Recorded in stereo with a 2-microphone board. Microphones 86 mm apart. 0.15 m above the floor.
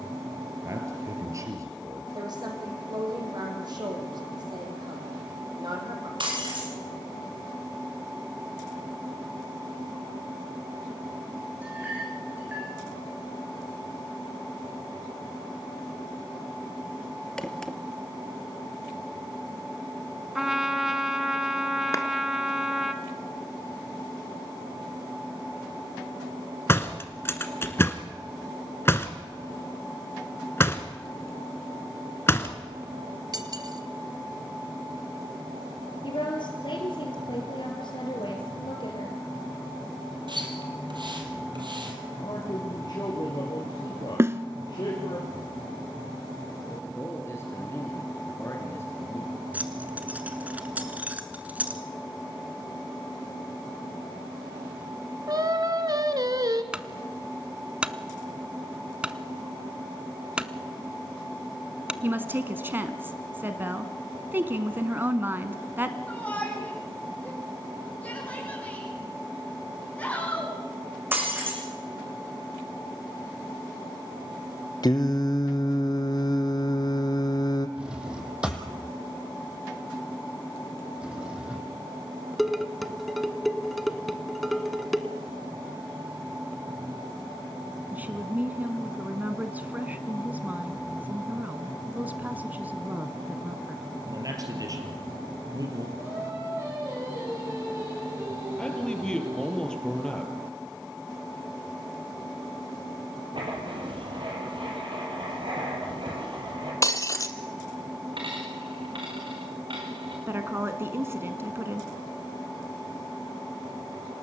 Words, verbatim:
That's pick and choose, of course. There was something floating around her shoulders at the same time, not her heart. The lady seems playfully on her slender way. Look at her. Aren't you children the whole teacup? Shaker it. The goal is for me. The bargain is for me. He must take his chance, said Belle, thinking within her own mind that Do. She would meet him with the remembrance fresh in his mind as in her own, those passages of love that love her. The next edition. I believe we have almost grown up. Better call it the incident, I put in.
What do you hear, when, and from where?
0.6 s a man speaking: 40° right (ahead or behind), 2.5 m
2.1 s a woman speaking: 55° right (ahead or behind), 5 m
6.2 s breaking glass: 70° right (ahead or behind), 7.5 m
11.6 s a clink: 20° right (ahead or behind), 6 m
17.4 s a crack: 5° left (ahead or behind), 1.1 m
20.4 s a trumpet: 5° right (ahead or behind), 1.3 m
21.9 s a clap: 40° left (ahead or behind), 1.5 m
26.7 s a door slam: 30° left (ahead or behind), 1.3 m
33.3 s cutlery clinking: 50° right (ahead or behind), 1.4 m
36.0 s a woman speaking: 70° left (ahead or behind), 3 m
40.3 s a splash: 60° right (ahead or behind), 3 m
42.2 s a man speaking: 55° left (ahead or behind), 3.5 m
44.2 s a snare drum: 30° right (ahead or behind), 0.8 m
46.7 s a man speaking: 30° left (ahead or behind), 1.9 m
49.5 s keys jangling: 20° right (ahead or behind), 1.4 m
55.3 s singing: 50° right (ahead or behind), 1.1 m
56.7 s a clunk: 15° right (ahead or behind), 0.7 m
62.0 s a woman speaking: 25° right (ahead or behind), 1.2 m
66.1 s a shout: 20° left (ahead or behind), 8.5 m
71.1 s breaking glass: 25° right (ahead or behind), 5.5 m
74.8 s singing: 50° left (ahead or behind), 1.2 m
77.8 s a drawer: 15° right (ahead or behind), 2.5 m
82.4 s dishes clattering: centre (ahead or behind), 1.0 m
87.9 s a woman speaking: 20° right (ahead or behind), 1.1 m
94.1 s a man speaking: 45° right (ahead or behind), 3.5 m
96.0 s singing: 35° right (ahead or behind), 9 m
98.6 s a man speaking: 10° left (ahead or behind), 3 m
103.3 s writing: 70° right (ahead or behind), 4 m
106.8 s breaking glass: 40° left (ahead or behind), 0.8 m
108.2 s a dropped coin: 75° right (ahead or behind), 3.5 m
110.3 s a woman speaking: 30° right (ahead or behind), 1.5 m